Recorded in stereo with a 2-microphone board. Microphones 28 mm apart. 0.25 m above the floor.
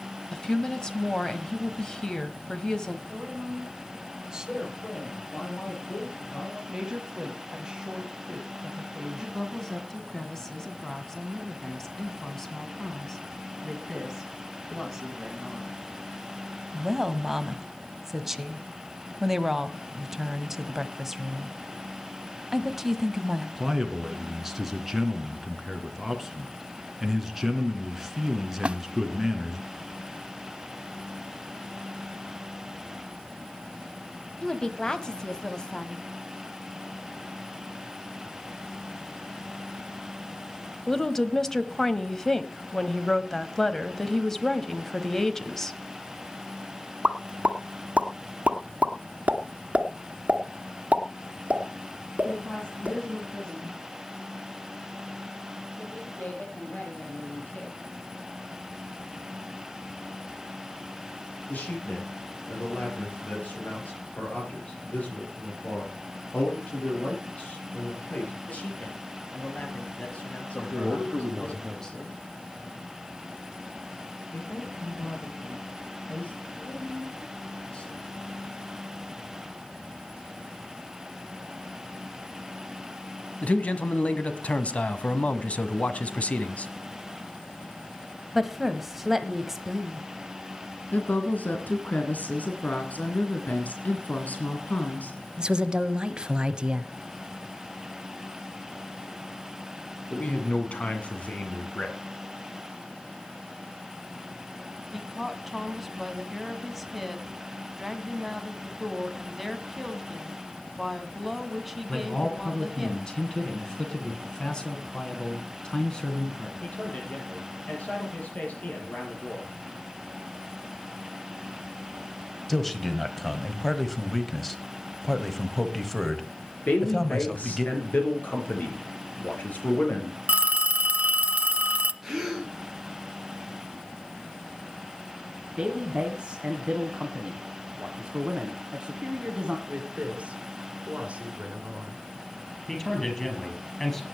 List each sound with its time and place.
0.3 s a woman speaking: 25° left (ahead or behind), 1.4 m
3.1 s a woman speaking: 20° right (ahead or behind), 2.5 m
4.5 s a man speaking: 50° left (ahead or behind), 8.5 m
6.7 s a woman speaking: 20° right (ahead or behind), 1.5 m
9.2 s a woman speaking: 15° left (ahead or behind), 2.5 m
13.6 s a woman speaking: 5° left (ahead or behind), 2.5 m
16.7 s a woman speaking: 10° right (ahead or behind), 1.2 m
23.6 s a man speaking: 10° right (ahead or behind), 2.5 m
28.6 s a splash: 40° right (ahead or behind), 0.9 m
34.4 s a woman speaking: 25° left (ahead or behind), 1.3 m
40.9 s a woman speaking: 15° left (ahead or behind), 1.1 m
47.0 s a pop: 55° right (ahead or behind), 1.5 m
52.2 s a woman speaking: 30° left (ahead or behind), 6.5 m
55.8 s a woman speaking: 75° left (ahead or behind), 7 m
61.5 s a man speaking: 65° left (ahead or behind), 6 m
68.5 s a man speaking: 50° left (ahead or behind), 5.5 m
70.5 s a man speaking: 20° left (ahead or behind), 8 m
74.3 s a woman speaking: 60° left (ahead or behind), 5.5 m
76.6 s a woman speaking: 35° left (ahead or behind), 8 m
83.4 s a man speaking: 50° left (ahead or behind), 1.4 m
88.3 s a woman speaking: 5° right (ahead or behind), 1.1 m
90.9 s a woman speaking: 65° left (ahead or behind), 2.5 m
95.4 s a woman speaking: 30° right (ahead or behind), 1.1 m
100.1 s a man speaking: 50° left (ahead or behind), 3 m
104.9 s a woman speaking: 5° right (ahead or behind), 1.7 m
111.9 s a man speaking: 30° left (ahead or behind), 3 m
116.6 s a man speaking: 55° left (ahead or behind), 7 m
122.5 s a man speaking: 5° left (ahead or behind), 1.6 m
126.7 s a woman speaking: 65° left (ahead or behind), 4.5 m
130.3 s a phone ringing: 55° right (ahead or behind), 0.9 m
132.0 s a gasp: 5° right (ahead or behind), 5 m
135.6 s a woman speaking: 35° right (ahead or behind), 1.7 m
139.7 s a woman speaking: 45° right (ahead or behind), 3.5 m
142.7 s a man speaking: 15° left (ahead or behind), 5.5 m